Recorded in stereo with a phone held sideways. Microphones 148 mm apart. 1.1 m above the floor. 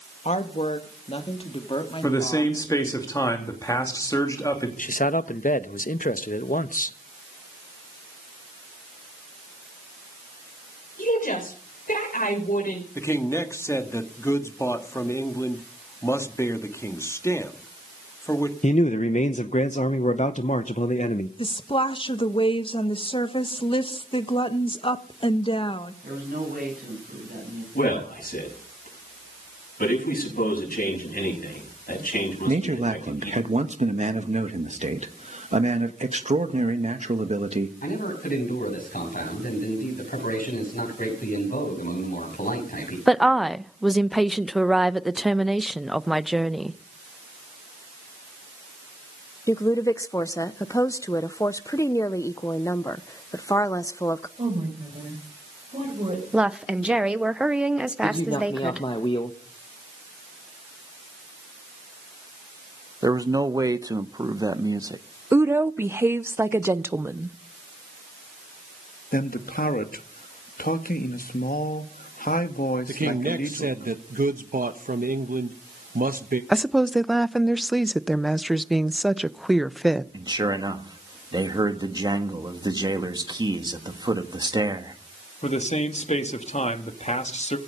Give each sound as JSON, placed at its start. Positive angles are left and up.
{"t": 0.2, "sound": "a woman speaking", "side_deg": 55, "distance_m": 1.4}
{"t": 2.0, "sound": "a man speaking", "side_deg": 25, "distance_m": 2.5}
{"t": 4.8, "sound": "a man speaking", "side_deg": 65, "distance_m": 0.9}
{"t": 11.0, "sound": "a woman speaking", "side_deg": 75, "distance_m": 5.5}
{"t": 12.9, "sound": "a man speaking", "side_deg": 20, "distance_m": 1.6}
{"t": 18.6, "sound": "a man speaking", "side_deg": 55, "distance_m": 0.7}
{"t": 21.4, "sound": "a woman speaking", "side_deg": 40, "distance_m": 1.2}
{"t": 26.0, "sound": "a man speaking", "side_deg": -85, "distance_m": 8.5}
{"t": 27.8, "sound": "a man speaking", "side_deg": 85, "distance_m": 6.5}
{"t": 32.5, "sound": "a man speaking", "side_deg": -50, "distance_m": 1.2}
{"t": 37.8, "sound": "a man speaking", "side_deg": 70, "distance_m": 7.0}
{"t": 43.1, "sound": "a woman speaking", "side_deg": 0, "distance_m": 0.5}
{"t": 49.5, "sound": "a woman speaking", "side_deg": 20, "distance_m": 0.7}
{"t": 54.4, "sound": "a woman speaking", "side_deg": -50, "distance_m": 5.5}
{"t": 56.3, "sound": "a woman speaking", "side_deg": -5, "distance_m": 0.8}
{"t": 58.0, "sound": "a man speaking", "side_deg": 35, "distance_m": 1.1}
{"t": 63.0, "sound": "a man speaking", "side_deg": -25, "distance_m": 0.7}
{"t": 65.3, "sound": "a woman speaking", "side_deg": -15, "distance_m": 0.6}
{"t": 69.1, "sound": "a man speaking", "side_deg": 80, "distance_m": 1.2}
{"t": 72.9, "sound": "a man speaking", "side_deg": -70, "distance_m": 0.9}
{"t": 76.5, "sound": "a woman speaking", "side_deg": 0, "distance_m": 0.5}
{"t": 80.1, "sound": "a man speaking", "side_deg": -30, "distance_m": 1.5}
{"t": 85.4, "sound": "a man speaking", "side_deg": 50, "distance_m": 1.6}